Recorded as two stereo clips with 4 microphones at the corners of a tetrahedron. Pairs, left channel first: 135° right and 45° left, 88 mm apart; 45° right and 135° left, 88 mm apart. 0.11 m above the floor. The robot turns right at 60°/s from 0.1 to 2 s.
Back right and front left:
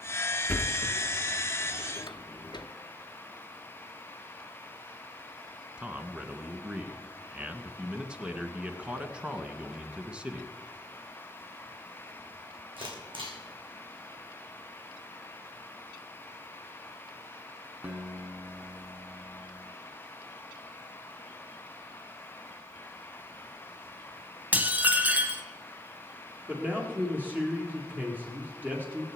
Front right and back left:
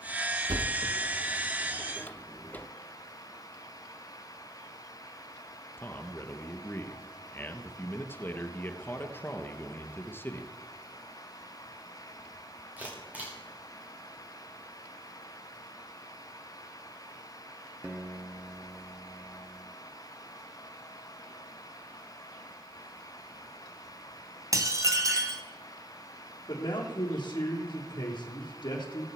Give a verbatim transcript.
Tom readily agreed, and a few minutes later he had caught a trolley going into the city. But now came a series of cases destined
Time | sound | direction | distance
0.5 | a sliding door | 155° left | 0.9 m
5.8 | a man speaking | 15° right | 1.3 m
12.8 | a camera shutter | 60° left | 4 m
17.8 | a guitar | 90° left | 1.3 m
24.5 | dishes clattering | 110° left | 1.3 m
26.5 | a man speaking | 20° right | 4 m